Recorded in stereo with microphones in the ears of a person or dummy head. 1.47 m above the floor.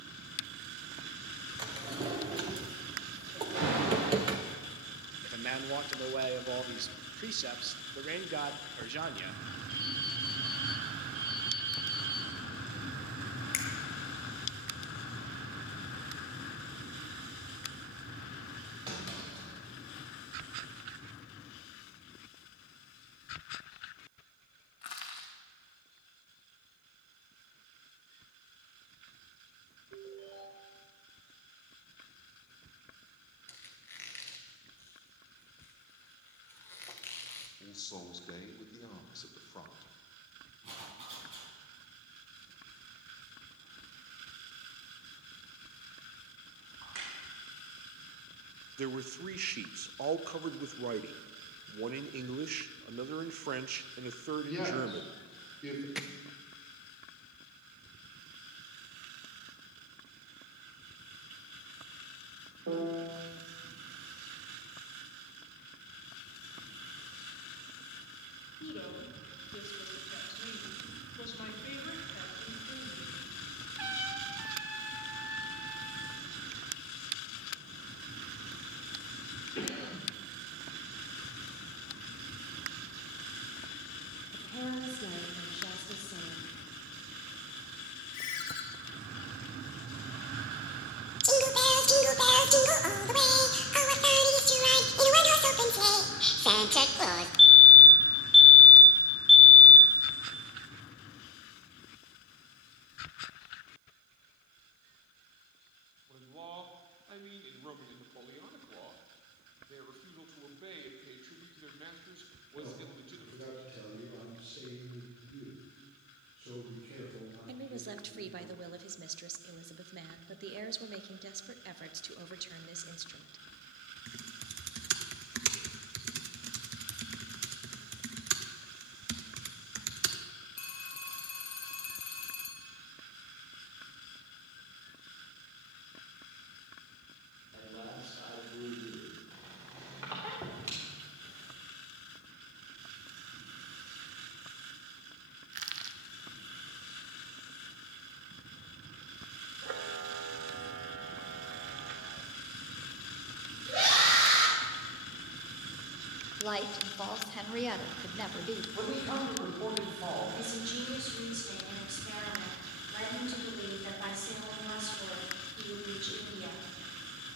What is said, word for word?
If a man walked in the way of all these precepts, the rain god Parjanya Souls Gate with the arms at the front. There were three sheets, all covered with writing, one in English, another in French, and a third in yes. German. If left free by the will of his mistress, Elizabeth Mann, but the heirs were making desperate efforts to overturn this instrument. Light and false Henrietta could never be. When we come to reported fall, his ingenious reasoning and experiment led him to believe that by sailing westward, he would reach India.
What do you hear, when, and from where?
1.6 s a drawer: 25° right (ahead or behind), 0.8 m
3.5 s an alarm: 65° right (ahead or behind), 7 m
5.2 s a man speaking: 50° right (ahead or behind), 0.6 m
9.7 s dripping: 60° right (ahead or behind), 6.5 m
13.5 s a finger snap: 55° left (ahead or behind), 1.5 m
18.9 s a clunk: 25° right (ahead or behind), 3.5 m
24.8 s crushing: 25° left (ahead or behind), 1.1 m
29.9 s a ringtone: 80° right, 3.5 m
33.5 s a squeak: 15° left (ahead or behind), 0.9 m
37.6 s a man speaking: 20° left (ahead or behind), 1.4 m
40.6 s a zipper: 35° right (ahead or behind), 4.5 m
46.8 s a crack: 70° right (ahead or behind), 3.5 m
48.8 s a man speaking: 50° right (ahead or behind), 0.6 m
54.5 s a man speaking: centre (ahead or behind), 4 m
56.0 s hammering: centre (ahead or behind), 0.7 m
62.7 s a piano: 70° right (ahead or behind), 2 m
68.6 s a woman speaking: 45° left (ahead or behind), 2.5 m
73.8 s a trumpet: 10° right (ahead or behind), 1.3 m
79.5 s a cough: 20° left (ahead or behind), 1.7 m
84.3 s a woman speaking: 25° left (ahead or behind), 1.3 m
88.1 s a ringtone: 55° left (ahead or behind), 1.5 m
91.2 s singing: centre (ahead or behind), 0.8 m
97.4 s a fire alarm: centre (ahead or behind), 0.9 m
106.1 s a man speaking: 25° right (ahead or behind), 1.4 m
112.5 s a man speaking: 45° right (ahead or behind), 3.5 m
117.5 s a woman speaking: 50° right (ahead or behind), 0.9 m
124.1 s typing on a keyboard: 60° right (ahead or behind), 0.8 m
130.6 s a phone ringing: 40° left (ahead or behind), 1.2 m
137.5 s a man speaking: 50° right (ahead or behind), 5.5 m
139.3 s a squeak: 15° right (ahead or behind), 3 m
145.5 s crushing: 45° right (ahead or behind), 0.9 m
149.6 s a camera shutter: 55° right (ahead or behind), 0.8 m
153.7 s a scream: 25° right (ahead or behind), 5.5 m
156.4 s a woman speaking: centre (ahead or behind), 1.1 m
158.7 s a man speaking: 25° right (ahead or behind), 6 m
160.3 s a woman speaking: 45° right (ahead or behind), 6 m